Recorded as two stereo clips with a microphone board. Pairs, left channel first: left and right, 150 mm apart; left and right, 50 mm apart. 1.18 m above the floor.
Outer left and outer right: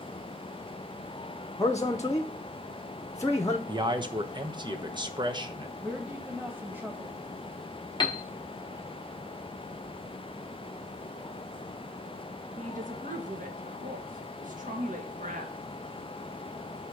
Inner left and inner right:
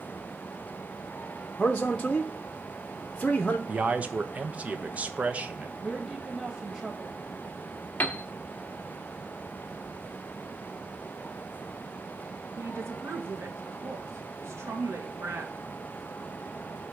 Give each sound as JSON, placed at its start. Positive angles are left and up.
{"t": 1.6, "sound": "a man speaking", "side_deg": 20, "distance_m": 0.6}
{"t": 3.7, "sound": "a man speaking", "side_deg": -30, "distance_m": 0.8}
{"t": 5.8, "sound": "a woman speaking", "side_deg": -15, "distance_m": 1.7}
{"t": 8.0, "sound": "a piano", "side_deg": 30, "distance_m": 0.7}
{"t": 12.6, "sound": "a woman speaking", "side_deg": -60, "distance_m": 1.5}